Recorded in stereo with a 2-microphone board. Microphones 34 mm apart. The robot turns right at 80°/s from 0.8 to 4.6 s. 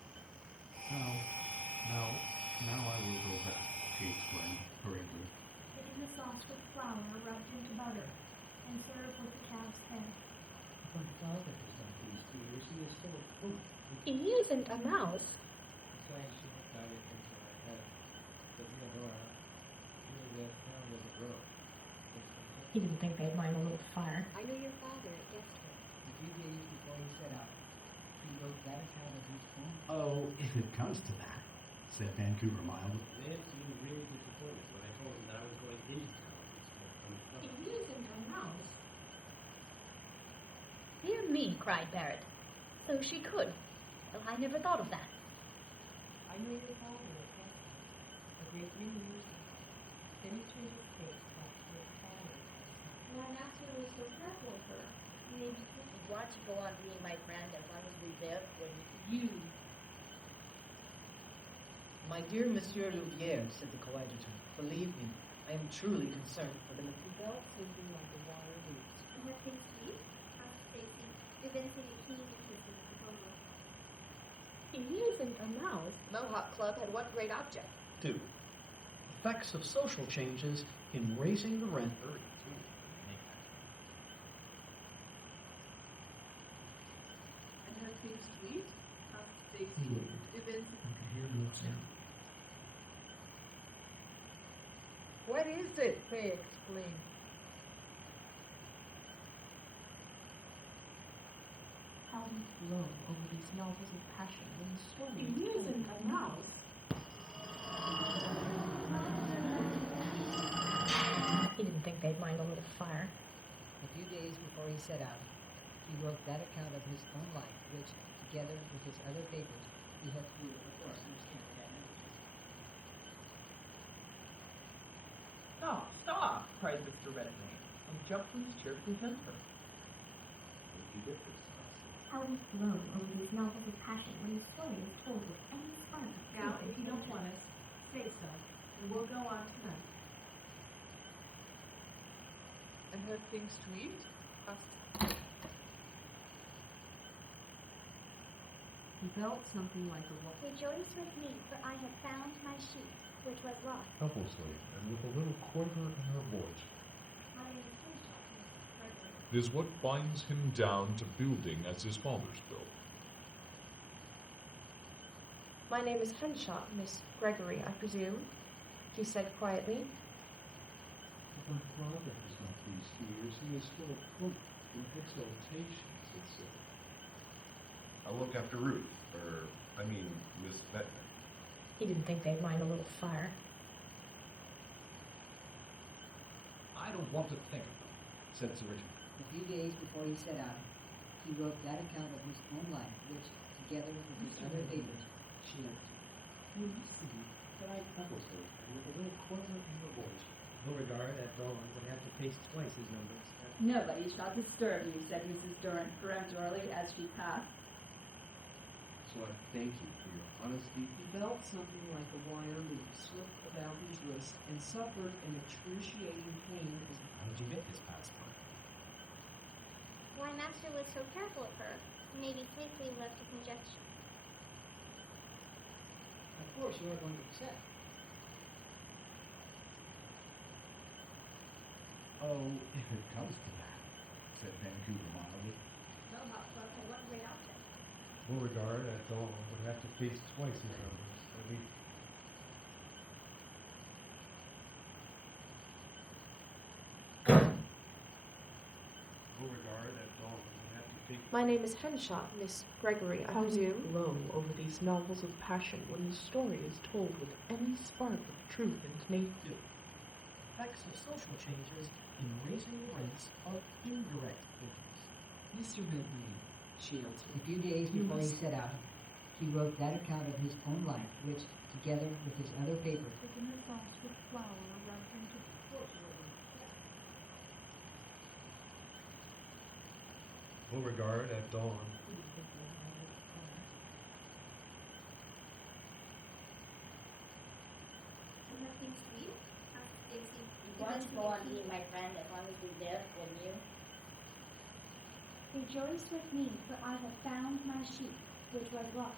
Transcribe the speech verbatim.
Now, now, now I will go back, she explained hurriedly. Put in the sauce with flour rubbed into butter, and serve with the calf's head. My father has done these two years. He is still a fool. He isn't a mouse. Besides, she got it into my head. But Theodora, he was as proud as a girl. He didn't think they'd mind a little fire. I knew your father at Gettysburg. A few days before he set out, he wrote that account of his home. Oh, if it comes to that, said Vancouver mildly. Then he was really disappointed when I told him that I was going into town instead of coming. He isn't a mouse. Dear me, cried Barrett. So she could. Well, I never thought of that. I know your father at Gettysburg. A great many years ago. Then he turned his face back to his family. Why, that's what was so careful of her. Maybe why don't you go on being my friend as long as we live when you... My dear Monsieur Louvière, said the coadjutor, believe me, I am truly concerned for them. The belts will be like the water roots. And what things do you? asked Stacy, evincing a keen interest in the proposal. He isn't a mouse. Mohawk Club had one great object. Two. Effects of social changes in raising the rent. thirty-two. And have things sweet? asked Stacy, evincing... What is it? Faye explained. How we glow over these novels of passion and stories. He isn't a mouse. He didn't think they'd mind a little fire. A few days before he set out, he wrote that account of his own life, which, together with his other papers, he had through the course of his Stop, stop, cried Mister Redmayne, and jumped from his chair to present her. What did you get this time? How we glow over these novels of passion when the story is told with any spark of doubt. If you don't want us, say so, and we'll go on tonight. And have things sweet? asked. He felt something like a walk. Rejoice with me, for I have found my sheep, which was lost. Helplessly, and with a little quaver in her voice. It is what binds him down to building as his fathers built. My name is Henshaw, Miss Gregory, I presume, he said quietly. My father has not these years. He is still full in exaltation, said Sybil. I'll look after Ruth, or, I mean, Miss Bettman. He didn't think they'd mind a little fire. I don't want to think of them, said Sir Richard. A few days before he set out, he wrote that account of his own life, which, together with his other papers, she left him. You see, cried Pufflesworth, with a little quiver in her voice. Beauregard at dawn would have to face twice his numbers. Nobody shall disturb you, said Missus Durrant peremptorily as she passed. So I thank you for your honesty. He felt something like a wire loop slipped about his wrist and suffered an excruciating pain. How did you get this passport? Why, Master was so careful of her. Maybe safely left to conjecture. Of course you are going to accept. Oh, if it comes to that, said Vancouver mildly. Mohawk Club had one great object. Beauregard at dawn would have to face twice his numbers, at least. Beauregard at dawn would have to face... My name is Henshaw, Miss Gregory, I How presume. How glow over these novels of passion when the story is told with any spark of truth and nature. Effects of social changes in raising the rents of indirect agents. Mister Redmayne, Shields, a few days before he set out, he wrote that account of his own life, which, together with his other papers, put in the sauce with flour rubbed into porcelain. Beauregard at dawn. Nothing sweet? asked Stacy. You want to go on being my friend as long as we live, wouldn't you? Rejoice with me, for I have found my sheep, which was lost.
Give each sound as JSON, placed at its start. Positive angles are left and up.
{"t": 0.9, "sound": "a man speaking", "azimuth_deg": 85, "distance_m": 3.0}
{"t": 5.8, "sound": "a woman speaking", "side_deg": 65, "distance_m": 2.5}
{"t": 10.8, "sound": "a man speaking", "side_deg": 70, "distance_m": 5.5}
{"t": 14.1, "sound": "a woman speaking", "side_deg": 35, "distance_m": 1.0}
{"t": 15.9, "sound": "a man speaking", "side_deg": 45, "distance_m": 4.5}
{"t": 22.7, "sound": "a woman speaking", "side_deg": 55, "distance_m": 2.0}
{"t": 24.3, "sound": "a woman speaking", "side_deg": 25, "distance_m": 1.0}
{"t": 26.1, "sound": "a man speaking", "side_deg": 65, "distance_m": 4.0}
{"t": 29.9, "sound": "a man speaking", "side_deg": 35, "distance_m": 2.5}
{"t": 33.1, "sound": "a man speaking", "side_deg": 65, "distance_m": 4.0}
{"t": 37.4, "sound": "a woman speaking", "side_deg": -20, "distance_m": 3.5}
{"t": 41.0, "sound": "a woman speaking", "side_deg": 40, "distance_m": 1.0}
{"t": 46.3, "sound": "a woman speaking", "side_deg": 45, "distance_m": 1.7}
{"t": 53.1, "sound": "a woman speaking", "side_deg": 35, "distance_m": 5.0}
{"t": 55.9, "sound": "a woman speaking", "side_deg": -25, "distance_m": 1.6}
{"t": 58.9, "sound": "a woman speaking", "side_deg": 45, "distance_m": 4.5}
{"t": 62.0, "sound": "a man speaking", "side_deg": 20, "distance_m": 1.9}
{"t": 67.0, "sound": "a woman speaking", "side_deg": 25, "distance_m": 8.0}
{"t": 69.1, "sound": "a woman speaking", "side_deg": 60, "distance_m": 4.5}
{"t": 74.7, "sound": "a woman speaking", "side_deg": -35, "distance_m": 0.9}
{"t": 76.1, "sound": "a woman speaking", "side_deg": -15, "distance_m": 1.2}
{"t": 78.0, "sound": "a man speaking", "side_deg": 35, "distance_m": 1.5}
{"t": 82.0, "sound": "a man speaking", "side_deg": 55, "distance_m": 1.9}
{"t": 87.7, "sound": "a woman speaking", "side_deg": 30, "distance_m": 5.5}
{"t": 89.8, "sound": "a man speaking", "side_deg": 75, "distance_m": 3.5}
{"t": 95.3, "sound": "a woman speaking", "side_deg": -35, "distance_m": 1.4}
{"t": 102.1, "sound": "a woman speaking", "side_deg": 0, "distance_m": 3.5}
{"t": 105.2, "sound": "a woman speaking", "side_deg": -60, "distance_m": 3.0}
{"t": 106.9, "sound": "a phone ringing", "side_deg": -15, "distance_m": 2.5}
{"t": 111.6, "sound": "a woman speaking", "side_deg": -25, "distance_m": 1.0}
{"t": 113.8, "sound": "a man speaking", "side_deg": -15, "distance_m": 1.0}
{"t": 120.3, "sound": "a man speaking", "side_deg": 10, "distance_m": 5.0}
{"t": 125.6, "sound": "a woman speaking", "side_deg": -40, "distance_m": 1.9}
{"t": 130.7, "sound": "a man speaking", "side_deg": 65, "distance_m": 5.5}
{"t": 132.1, "sound": "a woman speaking", "side_deg": -65, "distance_m": 2.5}
{"t": 136.3, "sound": "a woman speaking", "side_deg": 60, "distance_m": 4.0}
{"t": 142.9, "sound": "a woman speaking", "side_deg": 35, "distance_m": 1.2}
{"t": 144.9, "sound": "tearing paper", "side_deg": 50, "distance_m": 1.3}
{"t": 149.0, "sound": "a woman speaking", "side_deg": -25, "distance_m": 3.5}
{"t": 150.4, "sound": "a woman speaking", "side_deg": 30, "distance_m": 1.3}
{"t": 154.0, "sound": "a man speaking", "side_deg": 40, "distance_m": 1.4}
{"t": 157.3, "sound": "a woman speaking", "side_deg": 40, "distance_m": 4.5}
{"t": 159.3, "sound": "a man speaking", "side_deg": 20, "distance_m": 1.0}
{"t": 165.7, "sound": "a woman speaking", "side_deg": -20, "distance_m": 1.3}
{"t": 171.3, "sound": "a man speaking", "side_deg": 25, "distance_m": 6.5}
{"t": 178.1, "sound": "a man speaking", "side_deg": 45, "distance_m": 1.9}
{"t": 181.8, "sound": "a woman speaking", "side_deg": -5, "distance_m": 1.5}
{"t": 186.8, "sound": "a man speaking", "side_deg": 25, "distance_m": 4.5}
{"t": 189.2, "sound": "a man speaking", "side_deg": 5, "distance_m": 4.0}
{"t": 194.2, "sound": "a woman speaking", "side_deg": 45, "distance_m": 4.5}
{"t": 198.0, "sound": "a man speaking", "side_deg": 25, "distance_m": 7.0}
{"t": 200.6, "sound": "a man speaking", "side_deg": 25, "distance_m": 4.0}
{"t": 203.6, "sound": "a woman speaking", "side_deg": 40, "distance_m": 3.0}
{"t": 209.1, "sound": "a man speaking", "side_deg": 20, "distance_m": 6.0}
{"t": 211.0, "sound": "a woman speaking", "side_deg": 15, "distance_m": 8.5}
{"t": 217.2, "sound": "a man speaking", "side_deg": 25, "distance_m": 2.0}
{"t": 220.2, "sound": "a woman speaking", "side_deg": 30, "distance_m": 1.0}
{"t": 226.4, "sound": "a man speaking", "side_deg": 10, "distance_m": 6.0}
{"t": 232.2, "sound": "a man speaking", "side_deg": 40, "distance_m": 2.0}
{"t": 236.1, "sound": "a woman speaking", "side_deg": 20, "distance_m": 5.0}
{"t": 238.2, "sound": "a man speaking", "side_deg": 30, "distance_m": 1.4}
{"t": 240.6, "sound": "breathing", "side_deg": 40, "distance_m": 7.5}
{"t": 247.2, "sound": "a door slam", "side_deg": 50, "distance_m": 4.5}
{"t": 249.3, "sound": "a man speaking", "side_deg": 60, "distance_m": 1.8}
{"t": 251.3, "sound": "a woman speaking", "side_deg": 10, "distance_m": 0.9}
{"t": 253.3, "sound": "a woman speaking", "side_deg": -20, "distance_m": 1.2}
{"t": 259.4, "sound": "a man speaking", "side_deg": 20, "distance_m": 2.5}
{"t": 265.5, "sound": "a woman speaking", "side_deg": 0, "distance_m": 3.5}
{"t": 267.3, "sound": "a man speaking", "side_deg": 20, "distance_m": 3.5}
{"t": 273.2, "sound": "a woman speaking", "side_deg": -50, "distance_m": 2.0}
{"t": 275.5, "sound": "a man speaking", "side_deg": 60, "distance_m": 5.5}
{"t": 280.7, "sound": "a man speaking", "side_deg": 25, "distance_m": 1.8}
{"t": 282.1, "sound": "a woman speaking", "side_deg": 20, "distance_m": 5.5}
{"t": 288.5, "sound": "a woman speaking", "side_deg": -10, "distance_m": 4.5}
{"t": 290.6, "sound": "a woman speaking", "side_deg": 20, "distance_m": 7.0}
{"t": 295.5, "sound": "a woman speaking", "side_deg": 20, "distance_m": 7.5}